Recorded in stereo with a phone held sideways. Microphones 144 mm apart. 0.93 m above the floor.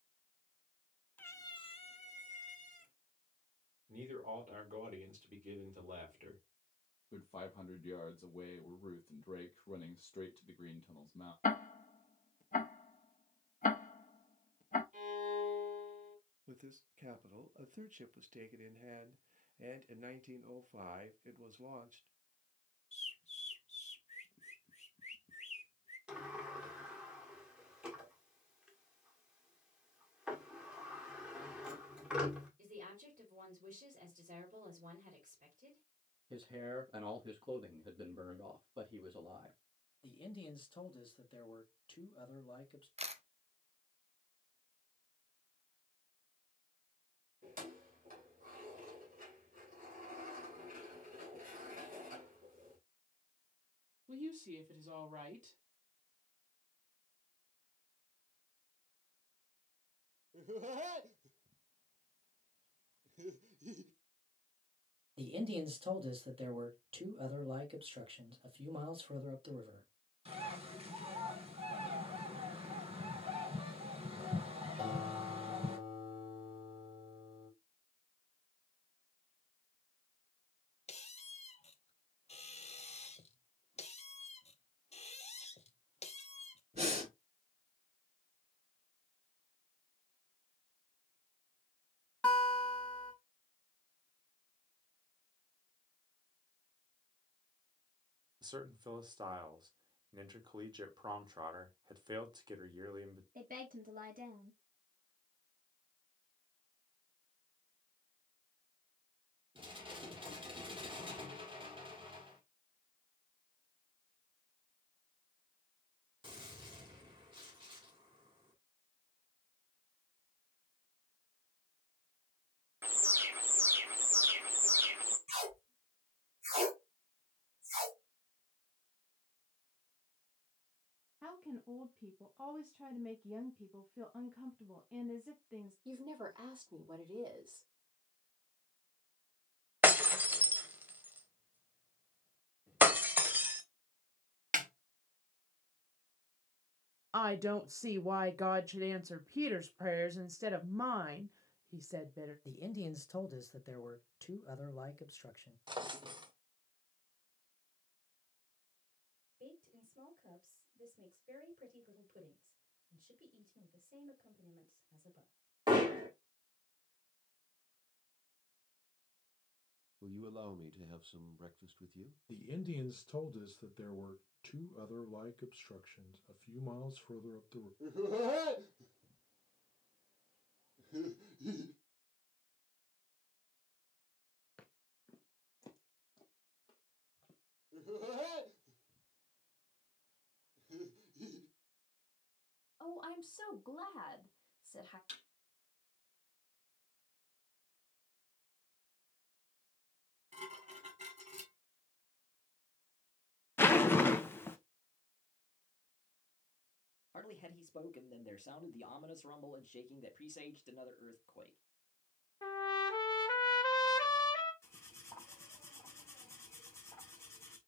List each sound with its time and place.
1.2 s a cat meowing: 15° left (ahead or behind), 0.6 m; by 2.9 s 65° left (ahead or behind), 1.3 m
3.9 s a man speaking: 65° right (ahead or behind), 3 m
7.1 s a man speaking: 40° left (ahead or behind), 0.8 m
11.4 s ticking: 65° left (ahead or behind), 0.7 m
14.9 s a violin: 70° right (ahead or behind), 2.5 m
16.5 s a man speaking: 65° right (ahead or behind), 0.9 m
22.9 s a bird: 50° left (ahead or behind), 0.9 m
26.1 s a sliding door: 5° right (ahead or behind), 1.8 m
32.6 s a woman speaking: 70° right (ahead or behind), 3 m
36.3 s a man speaking: 35° right (ahead or behind), 1.3 m
40.0 s a man speaking: 35° left (ahead or behind), 1.4 m
43.0 s a camera shutter: 50° right (ahead or behind), 0.5 m
47.4 s keys jangling: 75° right (ahead or behind), 2 m
54.1 s a woman speaking: 60° right (ahead or behind), 2 m
60.3 s laughter: 60° right (ahead or behind), 0.5 m
65.2 s a man speaking: 40° right (ahead or behind), 1.7 m
70.2 s a bird: 45° right (ahead or behind), 4 m
74.8 s a guitar: 50° right (ahead or behind), 3.5 m
80.9 s a squeak: 50° left (ahead or behind), 0.6 m
86.7 s breathing: 50° right (ahead or behind), 3 m
92.2 s a guitar: 10° left (ahead or behind), 1.8 m
98.4 s a man speaking: 30° right (ahead or behind), 1.2 m
103.3 s a woman speaking: 75° right (ahead or behind), 1.6 m
109.5 s dishes clattering: 35° right (ahead or behind), 1.8 m
116.2 s a gunshot: 35° right (ahead or behind), 2.5 m
122.8 s an alarm: 15° right (ahead or behind), 0.6 m
125.3 s tape being pulled: 50° right (ahead or behind), 4 m
131.2 s a woman speaking: 5° right (ahead or behind), 1.0 m
135.8 s a woman speaking: 35° right (ahead or behind), 2.5 m
139.8 s breaking glass: 10° right (ahead or behind), 0.8 m
144.5 s a snare drum: 65° right (ahead or behind), 0.7 m
147.1 s a woman speaking: 25° right (ahead or behind), 0.6 m
152.4 s a man speaking: 20° left (ahead or behind), 0.6 m
155.7 s a drawer: 30° right (ahead or behind), 0.6 m
159.4 s a woman speaking: 80° right, 3.5 m
165.7 s hammering: 30° right (ahead or behind), 2.5 m
170.0 s a man speaking: 40° right (ahead or behind), 0.6 m
172.3 s a man speaking: 35° left (ahead or behind), 0.7 m
177.8 s laughter: 40° right (ahead or behind), 1.4 m
184.6 s footsteps: 10° left (ahead or behind), 0.9 m; by 187.4 s 40° left (ahead or behind), 2.5 m
187.7 s laughter: 50° right (ahead or behind), 1.5 m
192.8 s a woman speaking: 30° left (ahead or behind), 1.5 m
195.1 s a thud: 50° right (ahead or behind), 3.5 m
200.3 s dishes clattering: 55° right (ahead or behind), 1.7 m
203.6 s a zipper: 15° left (ahead or behind), 0.6 m
207.1 s a man speaking: 60° left (ahead or behind), 1.1 m
212.4 s a trumpet: 30° left (ahead or behind), 0.7 m
214.6 s cutlery clinking: 20° left (ahead or behind), 1.5 m